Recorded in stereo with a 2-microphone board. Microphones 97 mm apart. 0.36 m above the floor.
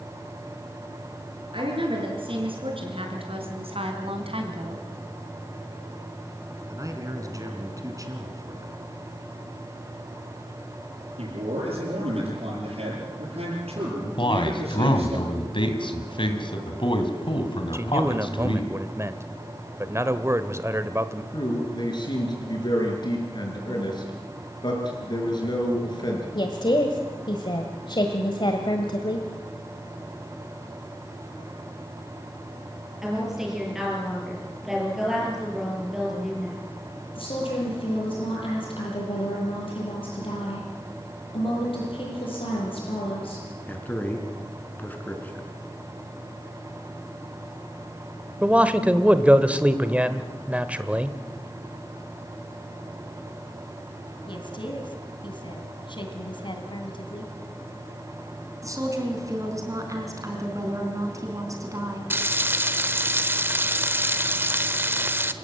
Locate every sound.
1.5 s a woman speaking: 55° right (ahead or behind), 6 m; by 4.8 s 60° right (ahead or behind), 3 m
6.7 s a man speaking: 35° right (ahead or behind), 3 m
11.2 s a man speaking: 80° right, 8.5 m
14.2 s a man speaking: 55° left (ahead or behind), 2.5 m
17.7 s a man speaking: 30° right (ahead or behind), 1.1 m
21.3 s a man speaking: 45° left (ahead or behind), 6 m
26.4 s a woman speaking: 50° left (ahead or behind), 1.7 m
33.0 s a woman speaking: 5° right (ahead or behind), 8.5 m
37.1 s a woman speaking: 60° left (ahead or behind), 10 m
43.7 s a man speaking: 15° left (ahead or behind), 3.5 m
48.4 s a man speaking: 15° right (ahead or behind), 1.2 m
54.3 s a woman speaking: 55° left (ahead or behind), 3 m
58.6 s a woman speaking: 35° right (ahead or behind), 4 m
62.1 s frying: 20° right (ahead or behind), 0.8 m